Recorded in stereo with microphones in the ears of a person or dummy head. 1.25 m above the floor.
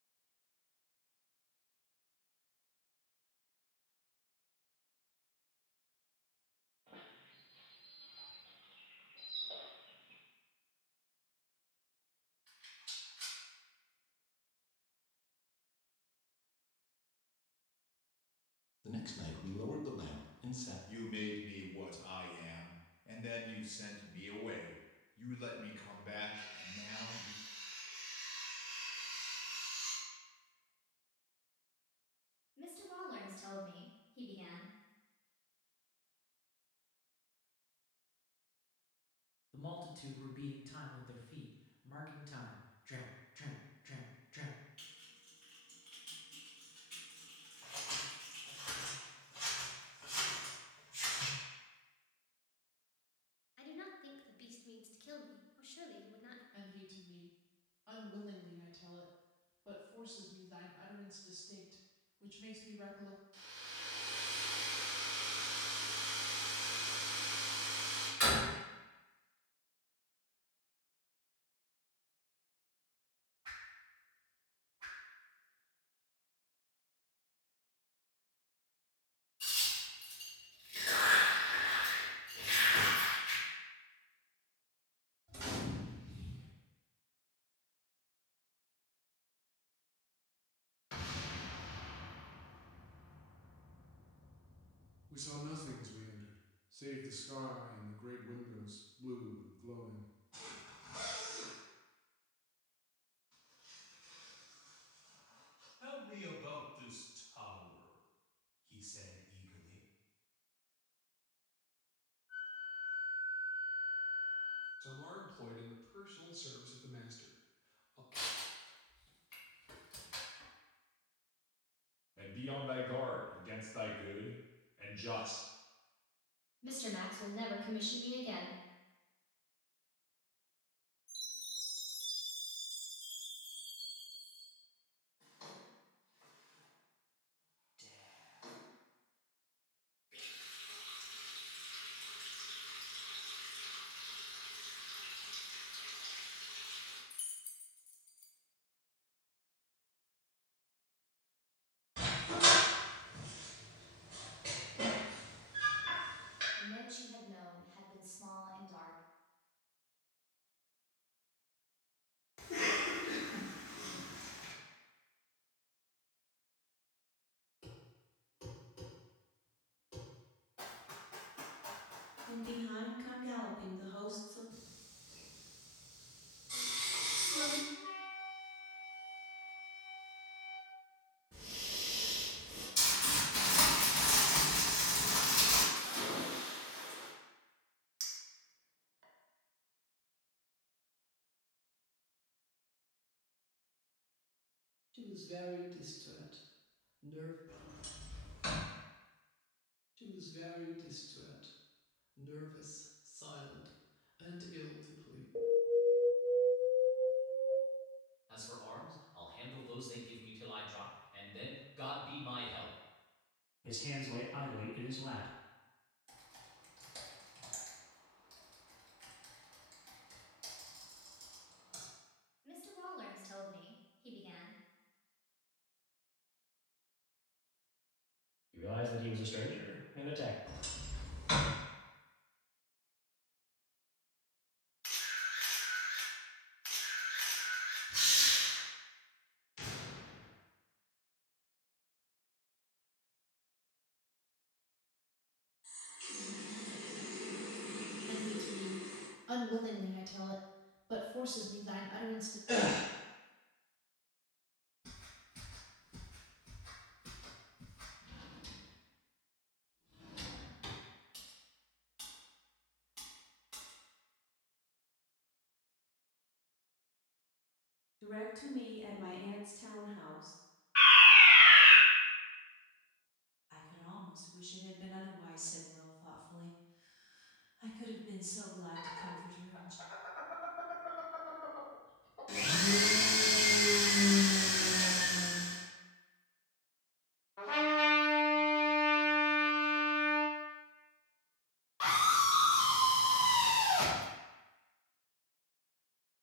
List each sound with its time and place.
6.9 s a squeak: 30° right (ahead or behind), 0.5 m
12.5 s a rattle: 30° right (ahead or behind), 1.1 m
18.8 s a man speaking: 30° left (ahead or behind), 0.6 m
20.9 s a man speaking: 40° left (ahead or behind), 0.5 m
26.3 s cutlery clinking: 35° right (ahead or behind), 0.5 m
32.6 s a woman speaking: 25° left (ahead or behind), 1.3 m
39.5 s a man speaking: 45° left (ahead or behind), 0.6 m
44.8 s typing on a keyboard: centre (ahead or behind), 0.8 m
47.6 s scissors: 20° left (ahead or behind), 1.1 m
53.6 s a woman speaking: 60° left (ahead or behind), 0.5 m
56.5 s a woman speaking: 10° right (ahead or behind), 1.2 m
63.3 s a hair dryer: 70° right (ahead or behind), 0.6 m
68.2 s a door slam: 10° left (ahead or behind), 1.0 m
73.5 s a whoosh: 25° right (ahead or behind), 0.6 m
79.4 s a crack: 50° left (ahead or behind), 1.5 m
85.3 s a gunshot: 15° right (ahead or behind), 0.8 m
90.9 s an explosion: 90° left, 0.9 m
95.1 s a man speaking: 15° right (ahead or behind), 0.5 m
100.3 s a zipper: 5° left (ahead or behind), 1.4 m
105.8 s a man speaking: 15° left (ahead or behind), 1.7 m
112.3 s a flute: 5° right (ahead or behind), 0.7 m
114.8 s a man speaking: 20° left (ahead or behind), 1.2 m
118.1 s crushing: 70° left (ahead or behind), 1.3 m
122.2 s a man speaking: 20° left (ahead or behind), 1.9 m
126.6 s a woman speaking: 35° left (ahead or behind), 1.5 m
131.1 s a chime: 40° left (ahead or behind), 1.9 m
135.2 s a drawer: 45° left (ahead or behind), 1.5 m
137.8 s whispering: 5° left (ahead or behind), 0.8 m
140.1 s a running tap: 65° left (ahead or behind), 1.6 m
147.1 s keys jangling: 60° left (ahead or behind), 0.6 m
152.0 s a dog barking: 30° right (ahead or behind), 0.8 m
156.6 s a woman speaking: 5° left (ahead or behind), 1.2 m
162.4 s a cough: 55° left (ahead or behind), 0.9 m
167.6 s a thud: 35° left (ahead or behind), 1.4 m
170.6 s running footsteps: 25° left (ahead or behind), 1.6 m; by 172.6 s 30° right (ahead or behind), 1.5 m
172.3 s a woman speaking: 60° left (ahead or behind), 1.4 m
174.5 s singing: 25° left (ahead or behind), 1.6 m
177.7 s a flute: 15° left (ahead or behind), 0.6 m
181.3 s breathing: 15° right (ahead or behind), 1.0 m
182.8 s crumpling: 40° left (ahead or behind), 1.9 m
185.8 s a splash: 10° right (ahead or behind), 0.9 m
188.0 s a clink: 65° right (ahead or behind), 0.6 m
194.9 s a woman speaking: 30° right (ahead or behind), 0.6 m
197.5 s a sliding door: 65° left (ahead or behind), 1.3 m
200.0 s a woman speaking: 40° left (ahead or behind), 0.6 m
205.3 s an alarm: 30° right (ahead or behind), 0.8 m
208.3 s a man speaking: centre (ahead or behind), 1.2 m
213.6 s a man speaking: 20° left (ahead or behind), 1.9 m
216.1 s typing on a keyboard: 20° right (ahead or behind), 0.7 m
222.4 s a woman speaking: 5° left (ahead or behind), 0.8 m
228.5 s a man speaking: 20° left (ahead or behind), 1.0 m
230.4 s a sliding door: 65° left (ahead or behind), 1.8 m
234.8 s a camera shutter: 10° left (ahead or behind), 0.6 m
237.9 s a drill: 15° left (ahead or behind), 1.9 m
239.6 s an explosion: 70° left (ahead or behind), 0.7 m
245.6 s a running tap: 30° left (ahead or behind), 0.8 m
248.1 s a woman speaking: 70° right (ahead or behind), 1.0 m
252.5 s a gasp: 15° left (ahead or behind), 1.1 m
254.8 s footsteps: 5° right (ahead or behind), 1.5 m; by 257.9 s 45° left (ahead or behind), 1.9 m
258.0 s a drawer: 60° left (ahead or behind), 1.8 m
261.1 s typing on a keyboard: centre (ahead or behind), 1.0 m
268.0 s a woman speaking: 50° left (ahead or behind), 0.6 m
270.8 s a fire alarm: 50° left (ahead or behind), 1.2 m
273.5 s a woman speaking: 45° left (ahead or behind), 1.2 m
278.8 s laughter: 35° left (ahead or behind), 1.5 m
282.3 s a blender: 55° left (ahead or behind), 0.6 m
287.4 s a trumpet: 20° left (ahead or behind), 0.6 m
291.8 s a scream: 85° left, 0.9 m